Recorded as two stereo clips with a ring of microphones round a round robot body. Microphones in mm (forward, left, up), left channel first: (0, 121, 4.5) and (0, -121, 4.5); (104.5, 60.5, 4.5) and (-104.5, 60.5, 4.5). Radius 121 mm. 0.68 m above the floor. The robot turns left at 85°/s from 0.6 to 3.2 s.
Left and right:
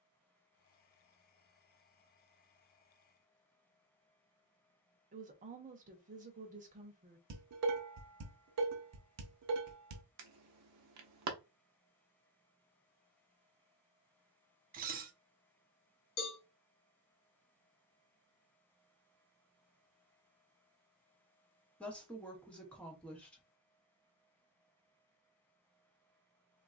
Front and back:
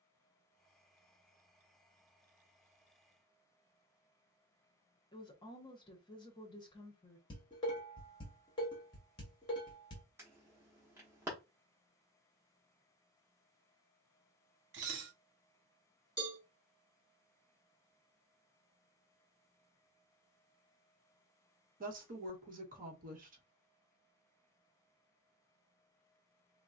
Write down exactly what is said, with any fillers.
It was almost a physical discomfort. Thus the work was accomplished.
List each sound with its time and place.
5.1 s a woman speaking: 55° right, 0.7 m
7.3 s dishes clattering: 70° right, 0.7 m
10.2 s an alarm: 100° right, 0.8 m
14.7 s dishes clattering: 145° right, 0.5 m
16.2 s a cowbell: 120° left, 1.6 m
21.8 s a woman speaking: 175° left, 1.0 m